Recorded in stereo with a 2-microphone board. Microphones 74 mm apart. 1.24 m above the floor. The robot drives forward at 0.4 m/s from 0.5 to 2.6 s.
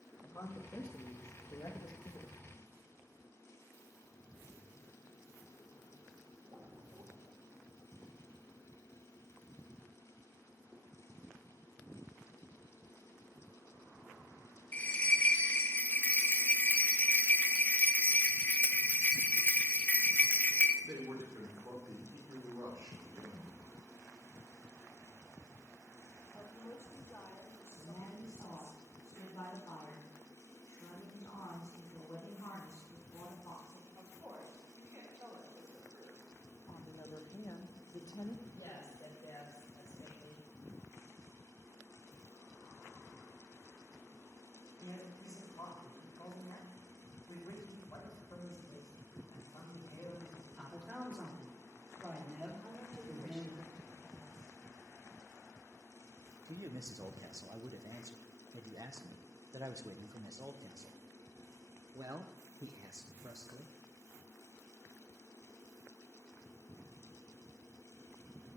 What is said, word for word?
consequently, the negative physics. They were different about the eager rush. Of Lord's desire, the man he saw stood by the fire, running his arms into a wedding harness before the faucet. Of course, you can't tell us this is true. On the other hand, the tenant, yes, that yes, that's maybe. Yeah, this is possible. Because that we reached the place from this place. And from the tail, I found something. Right now, to you, Missus Oldcastle, I would have answered had you asked me that I was waiting for Miss Oldcastle. Well, he asked brusquely.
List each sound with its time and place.
0.2 s a man speaking: 45° left (ahead or behind), 1.7 m; by 2.4 s 65° left (ahead or behind), 1.3 m
4.3 s a splash: 75° right (ahead or behind), 1.6 m
10.7 s footsteps: 25° right (ahead or behind), 2.5 m
14.7 s a bell: 20° left (ahead or behind), 0.6 m
20.9 s a man speaking: 60° right (ahead or behind), 3 m
26.3 s a woman speaking: 35° left (ahead or behind), 2.0 m
27.8 s a woman speaking: 60° left (ahead or behind), 3.5 m
34.0 s a woman speaking: 45° right (ahead or behind), 4.5 m
36.7 s a woman speaking: 60° left (ahead or behind), 1.1 m
38.5 s a woman speaking: 65° left (ahead or behind), 5 m
44.8 s a man speaking: 60° left (ahead or behind), 3.5 m
50.5 s a man speaking: 15° right (ahead or behind), 3 m
52.6 s a woman speaking: 10° left (ahead or behind), 5 m
56.5 s a man speaking: 55° right (ahead or behind), 0.8 m
61.9 s a man speaking: 55° right (ahead or behind), 0.5 m